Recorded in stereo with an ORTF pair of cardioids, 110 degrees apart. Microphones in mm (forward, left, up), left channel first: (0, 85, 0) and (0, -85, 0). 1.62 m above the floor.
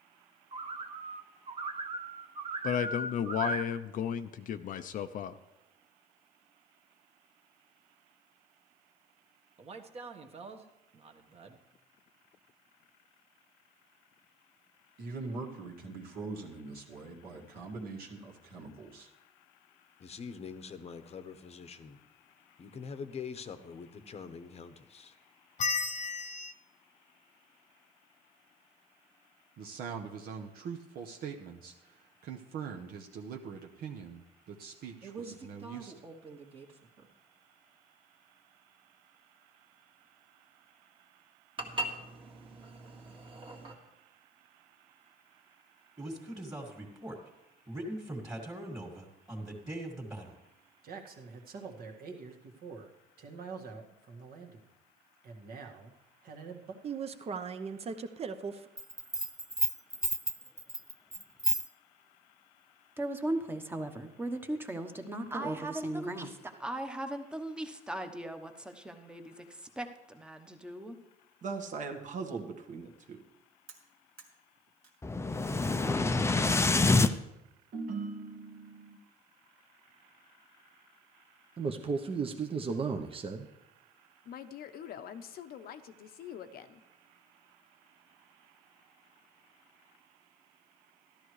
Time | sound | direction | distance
0.5 | a bird | 35° right | 0.9 m
2.6 | a man speaking | 50° left | 0.5 m
9.6 | a man speaking | 35° right | 1.4 m
15.0 | a man speaking | 60° right | 2 m
20.0 | a man speaking | 40° left | 0.9 m
25.6 | a bell | 45° left | 0.7 m
29.6 | a man speaking | 65° right | 1.0 m
35.0 | a woman speaking | 35° right | 1.8 m
41.6 | dishes clattering | 30° right | 1.9 m
46.0 | a man speaking | 20° right | 2 m
50.8 | a man speaking | 60° right | 1.9 m
56.8 | a woman speaking | 35° right | 0.9 m
58.8 | a bell | 5° right | 0.6 m
63.0 | a woman speaking | 10° right | 1.1 m
65.3 | a woman speaking | 15° right | 1.2 m
66.6 | a woman speaking | 5° right | 1.0 m
71.4 | a man speaking | 50° right | 1.5 m
73.7 | cutlery clinking | 65° right | 2.5 m
75.0 | an explosion | 15° left | 0.5 m
77.7 | a ringtone | 60° right | 1.7 m
81.6 | a man speaking | 35° right | 0.8 m
84.2 | a woman speaking | 65° left | 0.8 m